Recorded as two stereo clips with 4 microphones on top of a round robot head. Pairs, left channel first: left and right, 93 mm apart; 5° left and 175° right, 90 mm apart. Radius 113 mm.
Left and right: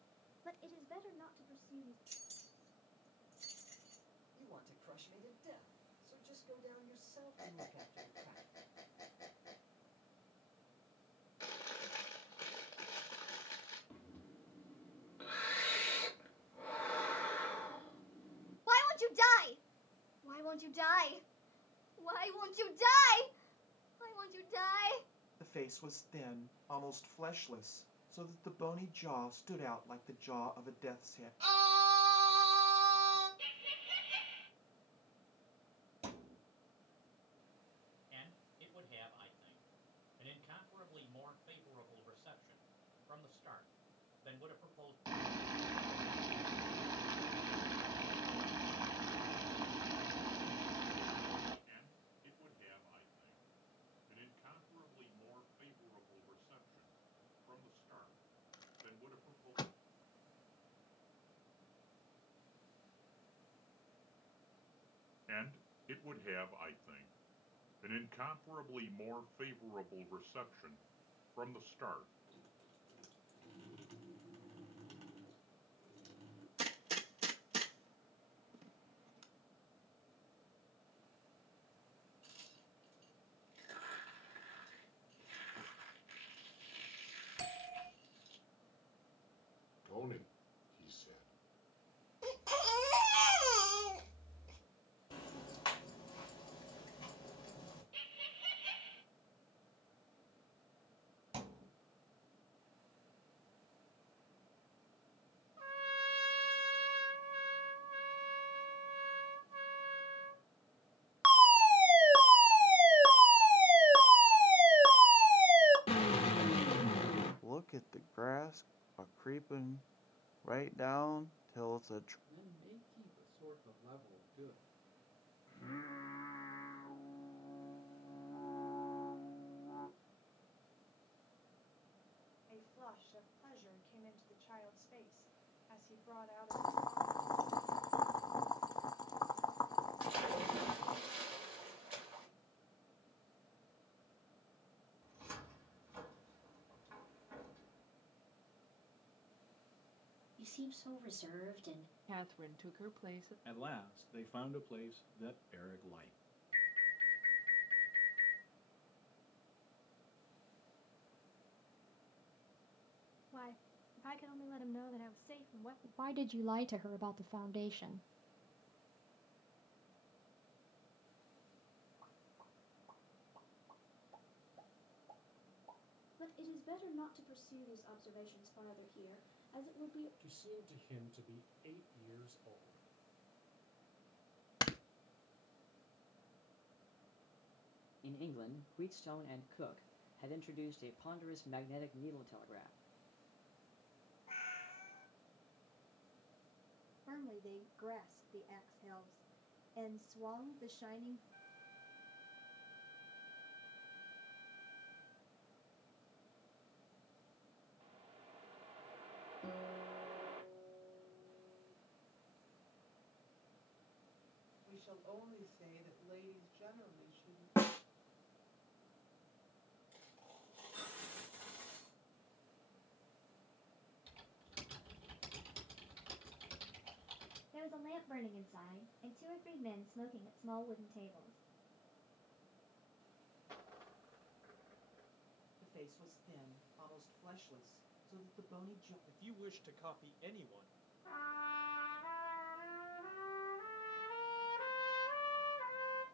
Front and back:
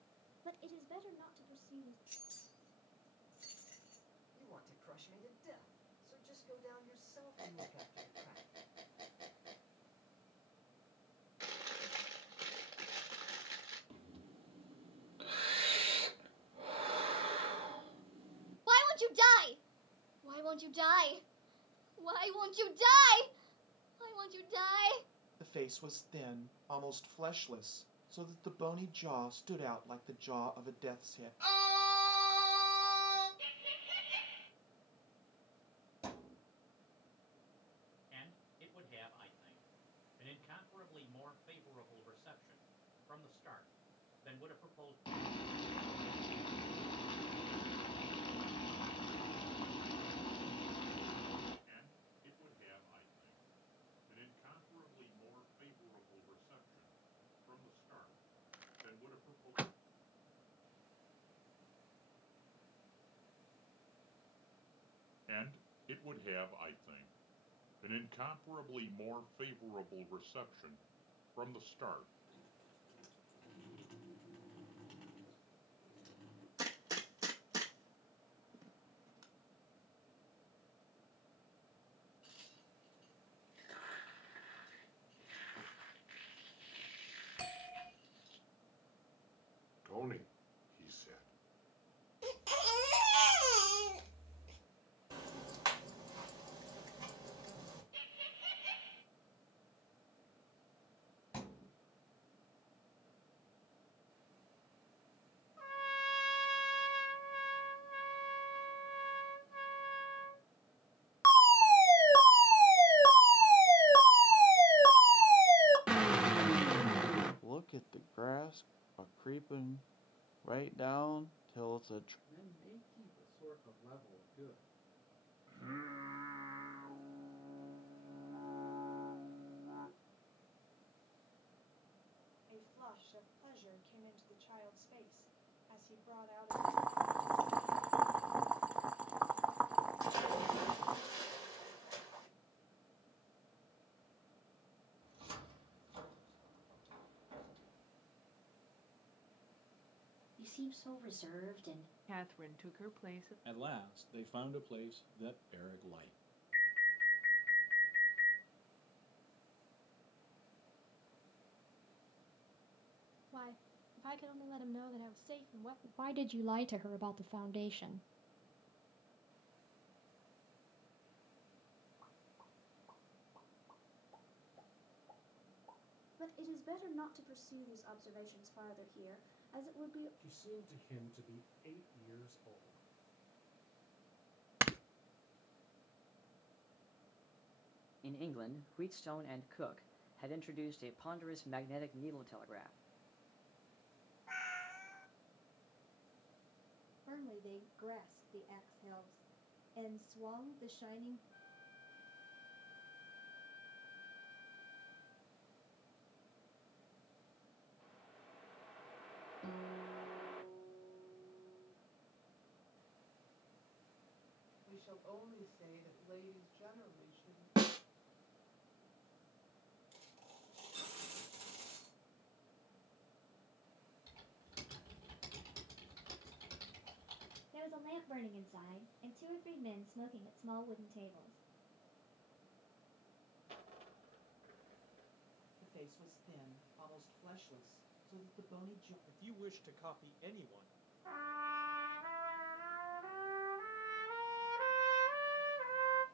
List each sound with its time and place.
0.5 s a woman speaking: straight behind, 0.6 m; by 2.0 s 160° right, 2.5 m
2.1 s keys jangling: 95° right, 4.5 m
4.4 s a man speaking: 90° right, 5 m
7.4 s a squeak: 155° left, 1.7 m
11.4 s chewing: 150° left, 0.9 m
13.9 s breathing: 170° left, 1.3 m
18.7 s a shout: 155° left, 0.9 m
25.4 s a man speaking: 155° left, 1.5 m
31.4 s a scream: 105° right, 4.5 m
33.4 s laughter: 130° right, 2.5 m
36.0 s a thud: 105° right, 4 m
38.1 s a man speaking: 85° right, 4 m
45.0 s boiling: 40° right, 1.1 m
51.7 s a man speaking: 105° right, 3.5 m
58.5 s a rattle: 115° left, 0.7 m
65.3 s a man speaking: 155° right, 1.2 m
72.3 s dripping: 90° right, 3.5 m
76.6 s a gunshot: 115° right, 0.9 m
82.2 s a crack: 95° right, 2.5 m
87.4 s a bell: 100° right, 5 m
89.8 s a man speaking: 115° left, 2 m
92.2 s a baby crying: 155° right, 1.0 m
95.1 s ticking: 140° left, 2.5 m
97.9 s laughter: 125° right, 1.6 m
101.3 s a thud: 70° right, 2.5 m
105.6 s a trumpet: 85° right, 2 m
111.2 s a fire alarm: 30° right, 1.7 m
115.9 s a drill: 105° left, 1.2 m
117.4 s a man speaking: 30° left, 0.5 m
122.3 s a man speaking: 70° right, 4.5 m
125.5 s singing: 145° left, 2.5 m
132.5 s a woman speaking: 170° left, 3 m
136.5 s boiling: 110° left, 0.5 m
140.0 s a splash: 120° right, 3 m
145.0 s a cupboard door: 155° right, 2.5 m
150.4 s a woman speaking: 100° right, 3 m
152.1 s a woman speaking: 100° right, 0.7 m
153.4 s a man speaking: 165° left, 1.1 m
156.5 s an alarm: 65° right, 5 m
163.3 s a woman speaking: 160° left, 1.0 m
165.8 s a woman speaking: 140° right, 0.5 m
172.0 s a pop: 110° right, 3 m
176.2 s a woman speaking: 130° left, 2.5 m
180.2 s a man speaking: 65° right, 4 m
184.6 s snoring: 125° left, 0.7 m
188.0 s a man speaking: 90° left, 0.6 m
194.3 s a cat meowing: 90° left, 1.9 m
197.1 s a woman speaking: 140° right, 1.8 m
201.3 s a flute: 100° right, 5.5 m
207.8 s a whoosh: 85° right, 1.5 m
209.4 s a guitar: 150° left, 3 m
214.7 s a woman speaking: 105° right, 4.5 m
217.6 s a snare drum: 160° left, 0.6 m
219.9 s a dropped coin: 165° right, 2 m
224.1 s typing on a keyboard: 115° right, 3 m
227.5 s a woman speaking: 175° right, 1.4 m
233.5 s a dropped coin: 155° right, 1.4 m
235.6 s a man speaking: 140° right, 1.3 m
239.1 s a woman speaking: 130° right, 1.2 m
241.1 s a trumpet: 135° left, 2.5 m